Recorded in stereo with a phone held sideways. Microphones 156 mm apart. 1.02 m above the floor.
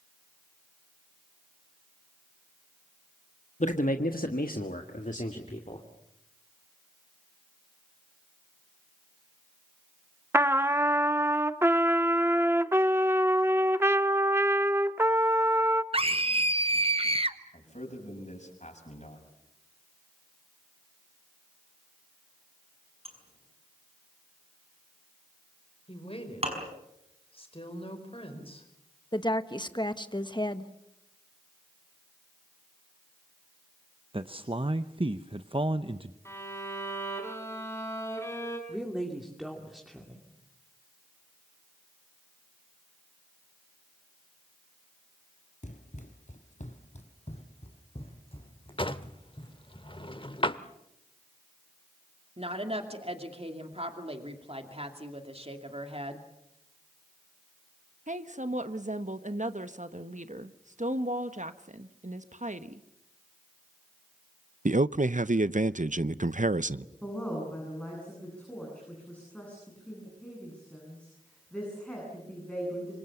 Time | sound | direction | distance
3.6 | a man speaking | 55° left (ahead or behind) | 1.5 m
10.3 | a trumpet | 15° right (ahead or behind) | 0.6 m
15.9 | a scream | 40° right (ahead or behind) | 0.7 m
17.5 | a man speaking | 55° left (ahead or behind) | 7 m
23.1 | dishes clattering | 45° right (ahead or behind) | 5.5 m
25.9 | a woman speaking | 40° left (ahead or behind) | 5 m
29.1 | a woman speaking | 30° left (ahead or behind) | 1.3 m
34.1 | a man speaking | 40° right (ahead or behind) | 0.7 m
36.2 | a violin | 20° left (ahead or behind) | 4 m
38.7 | a woman speaking | centre (ahead or behind) | 2.5 m
45.6 | running footsteps | 55° left (ahead or behind) | 1.7 m
48.8 | a drawer | 35° left (ahead or behind) | 0.8 m
52.4 | a woman speaking | 40° right (ahead or behind) | 2.5 m
58.1 | a woman speaking | 55° right (ahead or behind) | 1.2 m
64.7 | a man speaking | 60° right (ahead or behind) | 0.6 m
67.0 | a woman speaking | 10° left (ahead or behind) | 8.5 m